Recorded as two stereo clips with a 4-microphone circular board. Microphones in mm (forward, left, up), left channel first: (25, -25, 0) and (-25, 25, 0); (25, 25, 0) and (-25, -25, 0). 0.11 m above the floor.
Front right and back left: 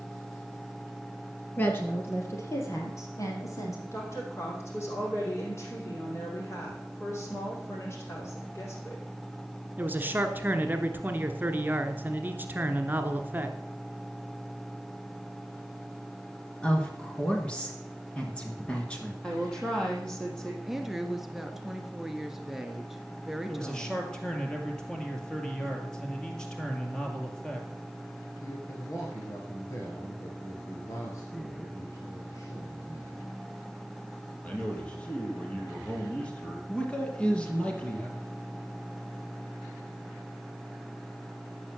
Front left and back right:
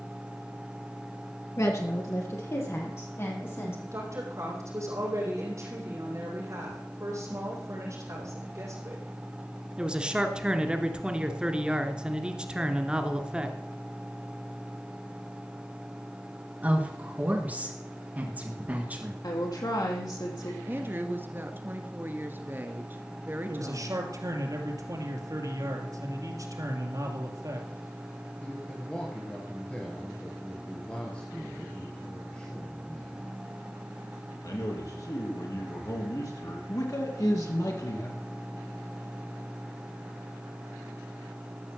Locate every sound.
1.6 s a woman speaking: 10° left, 2.5 m; by 3.9 s 10° right, 5 m
3.9 s a woman speaking: 95° right, 5.5 m
9.8 s a man speaking: 160° left, 1.2 m
16.6 s a woman speaking: 100° right, 1.5 m
19.2 s a woman speaking: 35° left, 3.5 m
20.6 s a woman speaking: 145° right, 1.2 m
23.5 s a man speaking: 125° right, 2.5 m
28.4 s a man speaking: 25° right, 2.5 m
34.4 s a man speaking: 25° left, 3.5 m
36.7 s a man speaking: 25° left, 2 m